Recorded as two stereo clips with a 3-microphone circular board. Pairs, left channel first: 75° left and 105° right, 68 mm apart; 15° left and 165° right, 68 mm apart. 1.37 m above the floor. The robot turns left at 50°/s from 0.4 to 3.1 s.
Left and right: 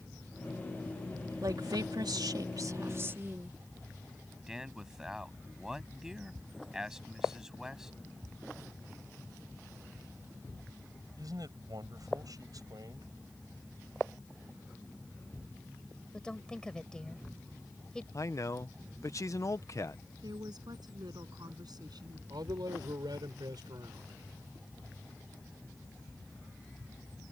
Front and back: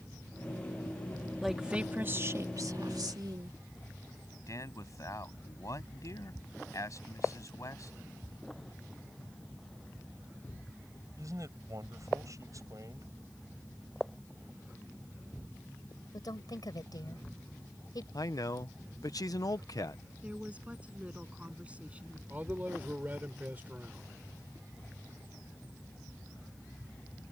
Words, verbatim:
Like vaporous shapes half seen. And without what, dear? Asked Missus West. Isn't it wonderful, she exclaimed. But don't think of it, dear. It... I know, but she's an old cat. There was but little conversation. All the letters were read and passed around.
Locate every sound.
1.4 s a woman speaking: 75° right; by 3.6 s 160° right
4.5 s a man speaking: 20° right
11.2 s a man speaking: 130° right
16.1 s a woman speaking: 5° right
18.1 s a man speaking: 35° left
20.2 s a woman speaking: 95° right
22.3 s a man speaking: 100° right